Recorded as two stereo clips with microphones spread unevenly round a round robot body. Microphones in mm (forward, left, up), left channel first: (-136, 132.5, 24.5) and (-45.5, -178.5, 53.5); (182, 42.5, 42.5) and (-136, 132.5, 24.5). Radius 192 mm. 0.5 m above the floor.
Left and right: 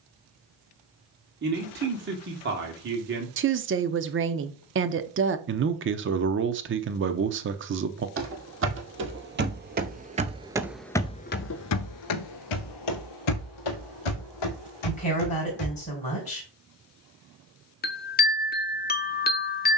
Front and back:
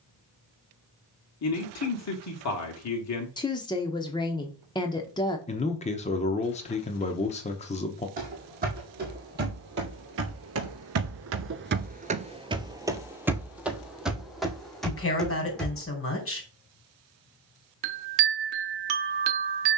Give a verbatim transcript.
In eighteen fifty-five, he again... Tuesday was rainy, and it does. In no case are the roles taken by both sexes upon... You care about it then so much?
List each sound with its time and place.
1.4 s a man speaking: 20° right, 1.3 m
3.4 s a woman speaking: 85° right, 0.7 m
5.5 s a man speaking: 70° right, 0.7 m
8.2 s running footsteps: 125° right, 1.7 m; by 15.8 s 70° left, 2.5 m
14.8 s a woman speaking: 35° left, 3 m
17.8 s a chime: 170° left, 0.8 m